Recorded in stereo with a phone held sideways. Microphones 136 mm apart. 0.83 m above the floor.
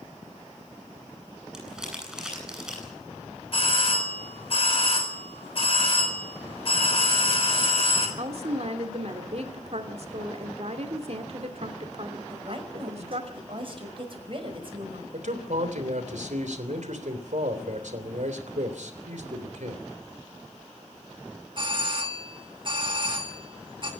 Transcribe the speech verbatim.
Allison landed them at a big department store and guided his aunt to the trunk department. Right when the oyster gets rid of its moving. I took Ponting out to see some interesting fall effects on the ice cliffs east of the camp.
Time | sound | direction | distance
1.5 | crumpling | 5° right (ahead or behind) | 10 m
3.5 | a doorbell | 50° left (ahead or behind) | 4 m
8.2 | a woman speaking | 55° right (ahead or behind) | 2.5 m
12.3 | a woman speaking | 45° right (ahead or behind) | 5.5 m
15.1 | a man speaking | 75° right (ahead or behind) | 3 m
21.6 | a doorbell | 40° right (ahead or behind) | 2 m